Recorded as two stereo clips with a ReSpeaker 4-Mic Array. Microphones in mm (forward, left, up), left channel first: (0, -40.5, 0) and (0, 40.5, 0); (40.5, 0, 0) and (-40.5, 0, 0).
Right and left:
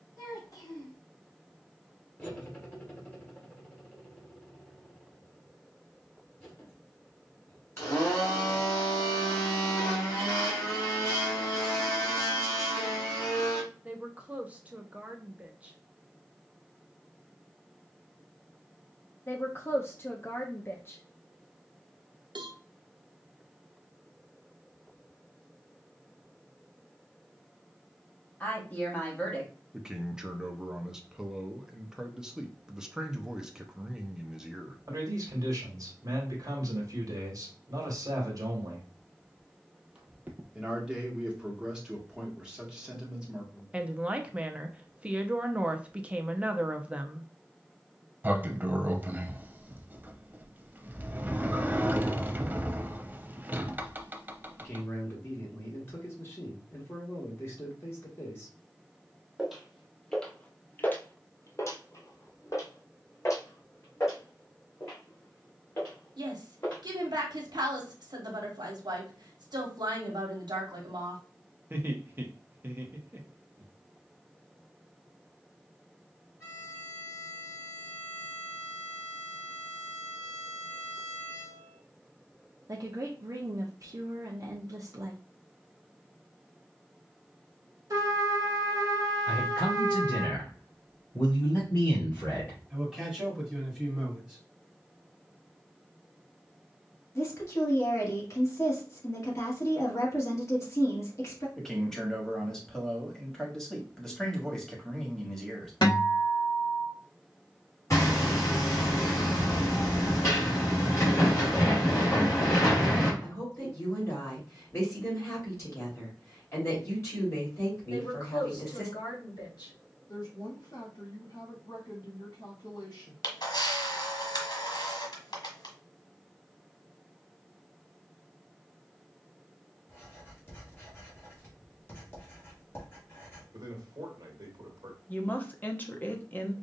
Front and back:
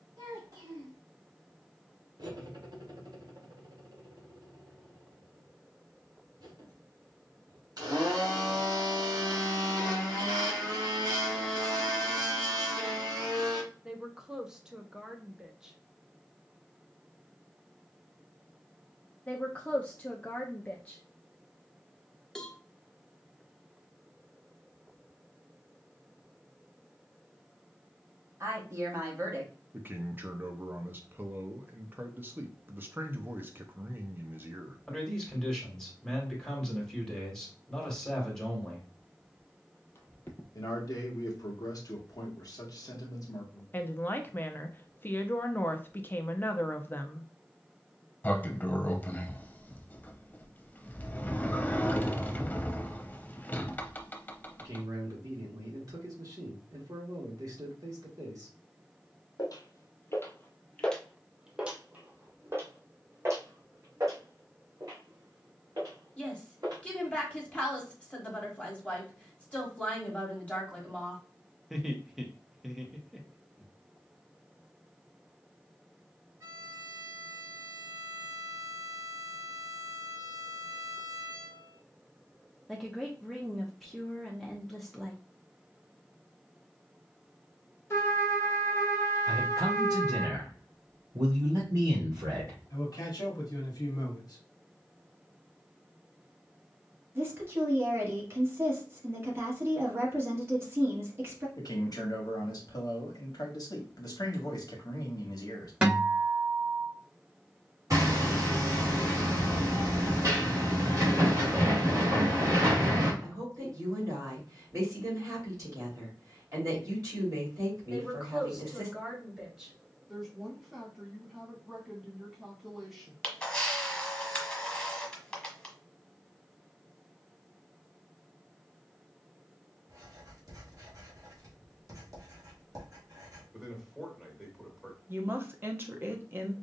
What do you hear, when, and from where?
0.2 s a child speaking: 135° right, 3 m
2.2 s cutlery clinking: 155° right, 1.8 m
7.8 s a blender: 145° right, 2.5 m
13.8 s a woman speaking: 115° left, 0.7 m
19.3 s a woman speaking: 60° right, 0.5 m
22.4 s a cowbell: 80° left, 0.6 m
28.4 s a woman speaking: 150° right, 1.5 m
29.7 s a man speaking: 160° left, 0.7 m
34.9 s a man speaking: 80° left, 1.6 m
39.0 s footsteps: 30° right, 1.0 m; by 40.5 s 60° left, 0.9 m
40.5 s a man speaking: 10° left, 1.3 m
43.7 s a woman speaking: 30° left, 0.6 m
48.2 s a sliding door: 50° left, 0.5 m
54.6 s a man speaking: 145° right, 1.7 m
59.4 s footsteps: 10° left, 1.0 m; by 66.8 s 140° right, 3.5 m
66.2 s a woman speaking: 75° left, 1.4 m
71.7 s laughter: 100° left, 0.9 m
76.4 s a violin: 135° right, 2 m
82.7 s a woman speaking: 85° left, 0.7 m
87.9 s a trumpet: 50° left, 1.3 m
89.3 s a man speaking: 160° right, 3 m
92.7 s a man speaking: 10° left, 1.8 m
97.2 s a woman speaking: 130° right, 1.6 m
101.6 s a man speaking: 10° right, 1.4 m
105.8 s a guitar: 110° right, 2 m
107.9 s hammering: 135° right, 2 m
113.2 s a woman speaking: 140° right, 3 m
117.9 s a woman speaking: 105° right, 1.9 m
120.1 s a woman speaking: 95° right, 1.9 m
123.2 s a camera shutter: 80° right, 1.4 m
129.9 s writing: 145° right, 1.7 m
133.5 s a man speaking: 85° left, 1.5 m
135.1 s a woman speaking: 140° right, 0.7 m